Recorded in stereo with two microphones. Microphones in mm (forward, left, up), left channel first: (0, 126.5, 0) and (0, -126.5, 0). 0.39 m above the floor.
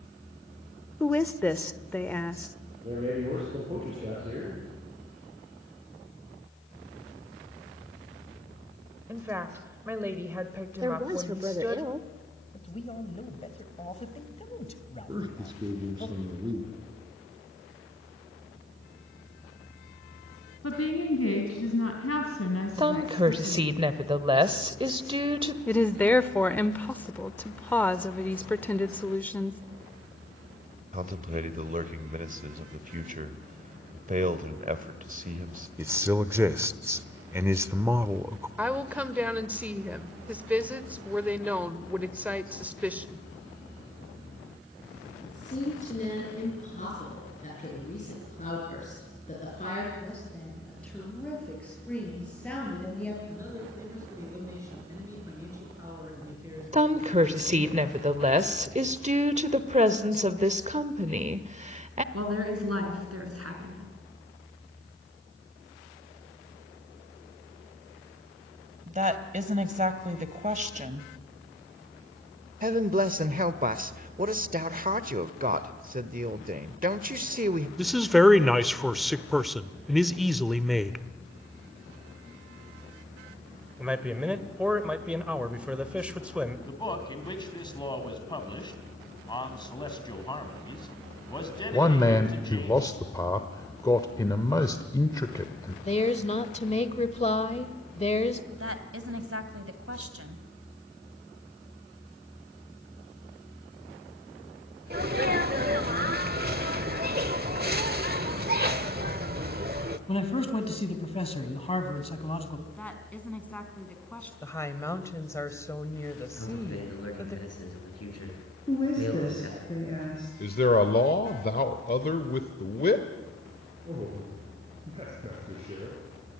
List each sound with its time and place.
1.0 s a woman speaking: 5° left (ahead or behind), 1.0 m
2.8 s a man speaking: 25° right (ahead or behind), 7.5 m
9.1 s a woman speaking: 10° right (ahead or behind), 1.7 m
10.8 s a woman speaking: 15° right (ahead or behind), 1.2 m
12.5 s a man speaking: 25° left (ahead or behind), 2.5 m
15.1 s a man speaking: 15° right (ahead or behind), 5 m
20.6 s a woman speaking: 70° left (ahead or behind), 2.5 m
22.8 s a woman speaking: 20° right (ahead or behind), 1.3 m
25.7 s a woman speaking: 5° left (ahead or behind), 0.9 m
30.9 s a man speaking: 35° right (ahead or behind), 1.4 m
35.8 s a man speaking: 10° right (ahead or behind), 0.8 m
38.6 s a woman speaking: 5° right (ahead or behind), 1.2 m
45.2 s a woman speaking: 30° left (ahead or behind), 6.5 m
50.0 s a woman speaking: 5° left (ahead or behind), 8 m
53.3 s a man speaking: 10° right (ahead or behind), 7.5 m
56.7 s a woman speaking: 30° right (ahead or behind), 1.0 m
62.1 s a woman speaking: 70° right (ahead or behind), 6 m
68.9 s a woman speaking: 30° right (ahead or behind), 1.9 m
72.6 s a man speaking: 35° right (ahead or behind), 1.0 m
77.8 s a man speaking: centre (ahead or behind), 0.8 m
83.8 s a man speaking: 5° right (ahead or behind), 1.7 m
86.7 s a man speaking: 20° left (ahead or behind), 3.5 m
91.7 s a man speaking: 15° left (ahead or behind), 1.2 m
95.8 s a woman speaking: 25° left (ahead or behind), 1.2 m
98.5 s a woman speaking: 60° right (ahead or behind), 2 m
104.9 s a sneeze: 40° right (ahead or behind), 1.0 m
110.1 s a man speaking: 25° left (ahead or behind), 3 m
112.7 s a woman speaking: 5° left (ahead or behind), 3.5 m
114.4 s a woman speaking: 10° left (ahead or behind), 1.8 m
116.4 s a man speaking: 80° left, 8 m
118.7 s a woman speaking: 20° left (ahead or behind), 5 m
120.4 s a man speaking: 40° left (ahead or behind), 1.2 m
123.8 s a man speaking: 25° right (ahead or behind), 5.5 m